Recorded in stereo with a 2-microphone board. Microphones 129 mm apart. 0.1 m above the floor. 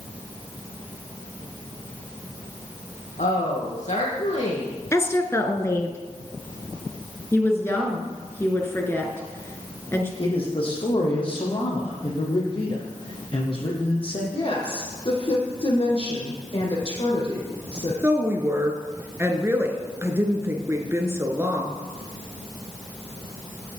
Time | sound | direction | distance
3.2 | a woman speaking | 70° left (ahead or behind) | 4.5 m
4.9 | a woman speaking | 20° left (ahead or behind) | 1.1 m
7.3 | a woman speaking | 20° left (ahead or behind) | 1.6 m
10.2 | a man speaking | 45° left (ahead or behind) | 3.5 m
14.3 | a woman speaking | 50° left (ahead or behind) | 4 m
18.0 | a woman speaking | 20° right (ahead or behind) | 1.5 m